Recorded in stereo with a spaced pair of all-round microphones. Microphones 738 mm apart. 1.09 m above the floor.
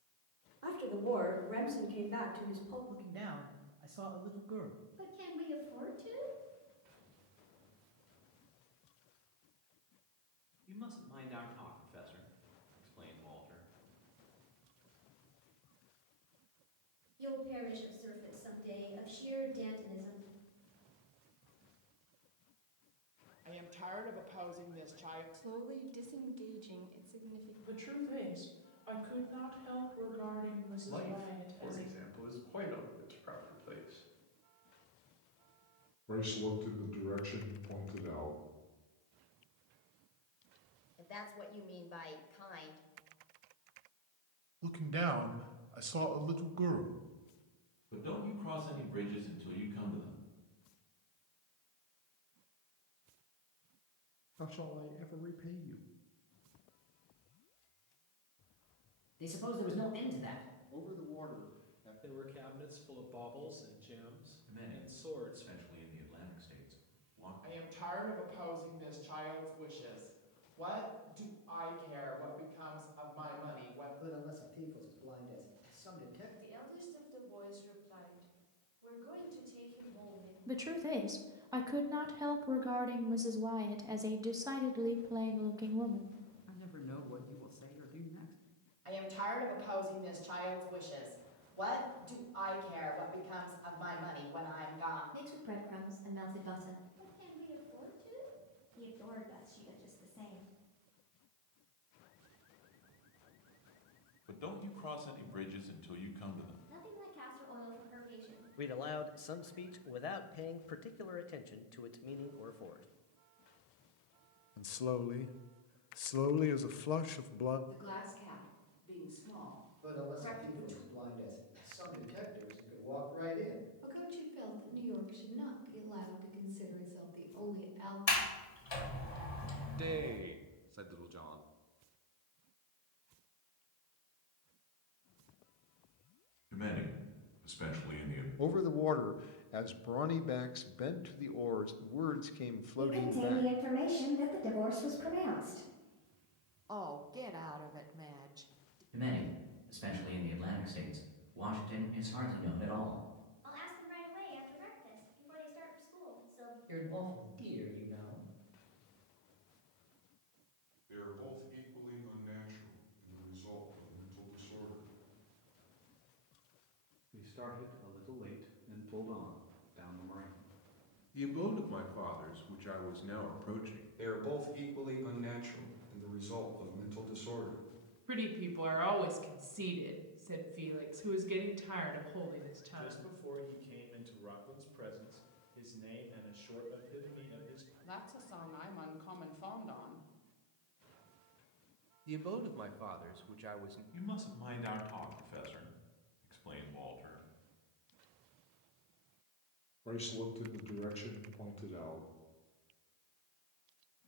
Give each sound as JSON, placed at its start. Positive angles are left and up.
{"t": 0.6, "sound": "a woman speaking", "side_deg": -75, "distance_m": 1.8}
{"t": 2.9, "sound": "a man speaking", "side_deg": -50, "distance_m": 0.7}
{"t": 5.0, "sound": "a woman speaking", "side_deg": -15, "distance_m": 3.0}
{"t": 10.7, "sound": "a man speaking", "side_deg": 0, "distance_m": 2.5}
{"t": 17.2, "sound": "a woman speaking", "side_deg": -50, "distance_m": 2.5}
{"t": 23.4, "sound": "a woman speaking", "side_deg": -10, "distance_m": 0.7}
{"t": 25.3, "sound": "a woman speaking", "side_deg": -40, "distance_m": 0.8}
{"t": 27.6, "sound": "a woman speaking", "side_deg": -10, "distance_m": 3.5}
{"t": 30.9, "sound": "a man speaking", "side_deg": 25, "distance_m": 1.4}
{"t": 36.1, "sound": "a man speaking", "side_deg": 20, "distance_m": 1.3}
{"t": 41.0, "sound": "a woman speaking", "side_deg": 55, "distance_m": 1.1}
{"t": 44.6, "sound": "a man speaking", "side_deg": -50, "distance_m": 0.8}
{"t": 47.9, "sound": "a man speaking", "side_deg": 10, "distance_m": 3.0}
{"t": 54.4, "sound": "a man speaking", "side_deg": 20, "distance_m": 0.6}
{"t": 59.2, "sound": "a man speaking", "side_deg": 25, "distance_m": 0.9}
{"t": 60.7, "sound": "a man speaking", "side_deg": 5, "distance_m": 1.4}
{"t": 62.0, "sound": "a man speaking", "side_deg": -5, "distance_m": 1.4}
{"t": 64.5, "sound": "a man speaking", "side_deg": -35, "distance_m": 2.0}
{"t": 67.4, "sound": "a woman speaking", "side_deg": -55, "distance_m": 1.5}
{"t": 74.0, "sound": "a man speaking", "side_deg": 45, "distance_m": 1.1}
{"t": 76.4, "sound": "a woman speaking", "side_deg": -45, "distance_m": 3.0}
{"t": 80.5, "sound": "a woman speaking", "side_deg": -5, "distance_m": 0.9}
{"t": 86.5, "sound": "a man speaking", "side_deg": 25, "distance_m": 0.8}
{"t": 88.8, "sound": "a woman speaking", "side_deg": -45, "distance_m": 2.5}
{"t": 95.1, "sound": "a woman speaking", "side_deg": -30, "distance_m": 1.1}
{"t": 97.0, "sound": "a woman speaking", "side_deg": -20, "distance_m": 2.5}
{"t": 98.8, "sound": "a woman speaking", "side_deg": 0, "distance_m": 1.5}
{"t": 104.3, "sound": "a man speaking", "side_deg": 55, "distance_m": 0.9}
{"t": 106.7, "sound": "a woman speaking", "side_deg": -15, "distance_m": 2.5}
{"t": 108.6, "sound": "a man speaking", "side_deg": 55, "distance_m": 0.6}
{"t": 114.6, "sound": "a man speaking", "side_deg": 60, "distance_m": 0.6}
{"t": 117.7, "sound": "a woman speaking", "side_deg": 10, "distance_m": 3.0}
{"t": 119.8, "sound": "a man speaking", "side_deg": -35, "distance_m": 3.0}
{"t": 123.8, "sound": "a woman speaking", "side_deg": -80, "distance_m": 2.0}
{"t": 128.1, "sound": "a sliding door", "side_deg": 35, "distance_m": 1.4}
{"t": 129.8, "sound": "a man speaking", "side_deg": -25, "distance_m": 0.5}
{"t": 136.5, "sound": "a man speaking", "side_deg": 25, "distance_m": 1.5}
{"t": 138.4, "sound": "a man speaking", "side_deg": 55, "distance_m": 0.6}
{"t": 142.8, "sound": "a woman speaking", "side_deg": -5, "distance_m": 1.8}
{"t": 146.7, "sound": "a woman speaking", "side_deg": -5, "distance_m": 0.6}
{"t": 148.9, "sound": "a man speaking", "side_deg": -55, "distance_m": 1.9}
{"t": 153.4, "sound": "a woman speaking", "side_deg": -50, "distance_m": 2.5}
{"t": 156.7, "sound": "a man speaking", "side_deg": -45, "distance_m": 2.5}
{"t": 160.9, "sound": "a man speaking", "side_deg": -70, "distance_m": 2.5}
{"t": 167.1, "sound": "a man speaking", "side_deg": -15, "distance_m": 1.0}
{"t": 171.1, "sound": "a man speaking", "side_deg": 20, "distance_m": 1.1}
{"t": 174.0, "sound": "a man speaking", "side_deg": -80, "distance_m": 2.5}
{"t": 178.1, "sound": "a woman speaking", "side_deg": -25, "distance_m": 1.0}
{"t": 182.8, "sound": "a man speaking", "side_deg": -60, "distance_m": 1.5}
{"t": 187.8, "sound": "a woman speaking", "side_deg": 45, "distance_m": 0.8}
{"t": 192.1, "sound": "a man speaking", "side_deg": -60, "distance_m": 0.7}
{"t": 193.9, "sound": "a man speaking", "side_deg": 35, "distance_m": 1.2}
{"t": 199.8, "sound": "a man speaking", "side_deg": 10, "distance_m": 1.4}